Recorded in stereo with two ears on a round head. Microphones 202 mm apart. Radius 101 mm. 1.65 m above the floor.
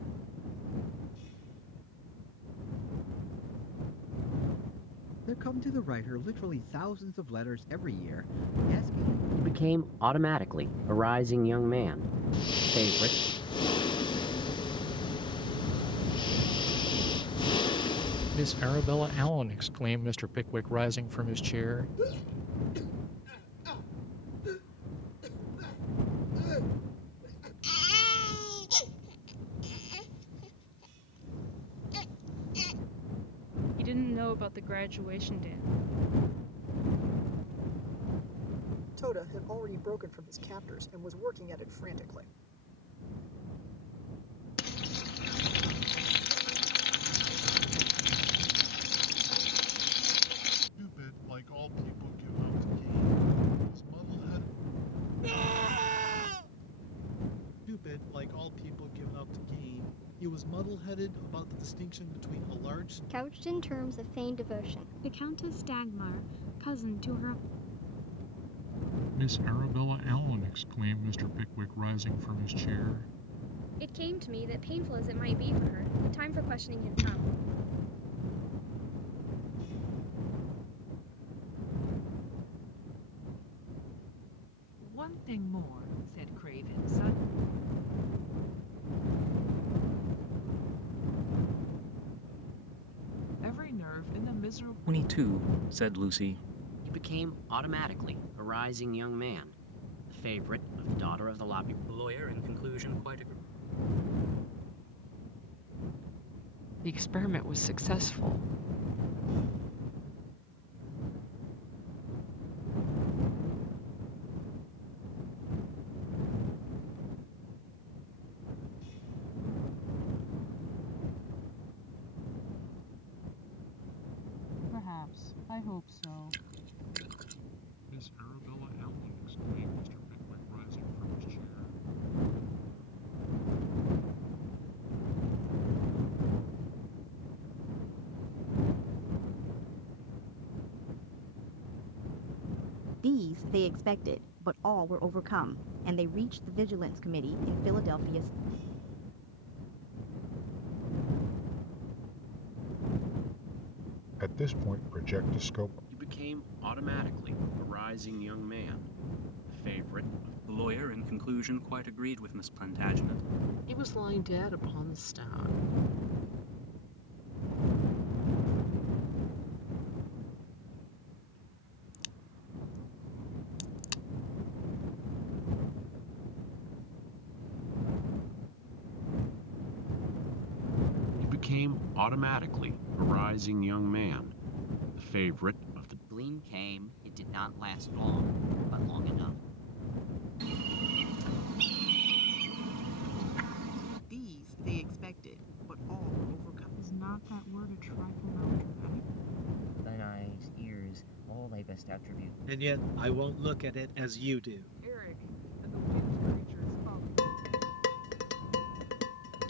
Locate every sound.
5.3 s a man speaking: 55° left (ahead or behind)
9.4 s a man speaking: 10° right (ahead or behind)
12.3 s breathing: 20° left (ahead or behind)
18.3 s a man speaking: centre (ahead or behind)
22.0 s a shout: 45° left (ahead or behind)
27.6 s a baby crying: 25° left (ahead or behind)
33.8 s a woman speaking: 40° right (ahead or behind)
39.0 s a woman speaking: 15° right (ahead or behind)
44.6 s frying: 45° left (ahead or behind)
50.8 s a man speaking: 85° left
55.2 s a scream: 35° right (ahead or behind)
57.7 s a man speaking: 50° left (ahead or behind)
63.1 s a woman speaking: 5° right (ahead or behind)
65.0 s a woman speaking: 25° left (ahead or behind)
69.2 s a man speaking: 60° right (ahead or behind)
73.8 s a woman speaking: 40° right (ahead or behind)
77.0 s a thud: 30° left (ahead or behind)
84.8 s a woman speaking: 65° left (ahead or behind)
93.4 s a woman speaking: 75° left (ahead or behind)
94.9 s a man speaking: 55° right (ahead or behind)
96.8 s a man speaking: 80° right
101.9 s a man speaking: 70° right (ahead or behind)
106.8 s a woman speaking: 5° left (ahead or behind)
124.7 s a woman speaking: 15° left (ahead or behind)
126.0 s chewing: 40° right (ahead or behind)
127.9 s a man speaking: 90° left
143.0 s a woman speaking: 70° right (ahead or behind)
154.2 s a man speaking: centre (ahead or behind)
155.9 s a man speaking: 60° right (ahead or behind)
160.5 s a man speaking: 75° right (ahead or behind)
163.7 s a woman speaking: 80° left
171.9 s a crack: 65° left (ahead or behind)
181.2 s a man speaking: 80° right
186.1 s a man speaking: 85° right
190.4 s a bird: 85° right
194.1 s a woman speaking: 5° left (ahead or behind)
196.8 s a woman speaking: 90° left
199.8 s a man speaking: 40° left (ahead or behind)
202.5 s a man speaking: 50° right (ahead or behind)
204.8 s a woman speaking: 70° right (ahead or behind)
207.2 s dishes clattering: 50° left (ahead or behind)